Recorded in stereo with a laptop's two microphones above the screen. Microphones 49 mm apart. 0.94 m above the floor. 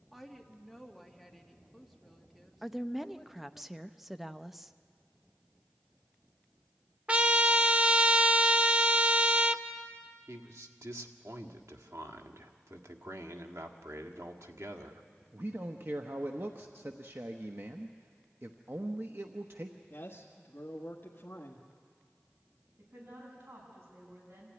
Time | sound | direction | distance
0.1 | a woman speaking | centre (ahead or behind) | 2 m
2.6 | a woman speaking | 5° right (ahead or behind) | 0.7 m
7.1 | a trumpet | 25° right (ahead or behind) | 0.8 m
10.3 | a man speaking | 85° right | 1.6 m
15.3 | a man speaking | 50° right (ahead or behind) | 0.9 m
19.9 | a man speaking | 45° left (ahead or behind) | 1.7 m
22.8 | a woman speaking | 60° right (ahead or behind) | 7.5 m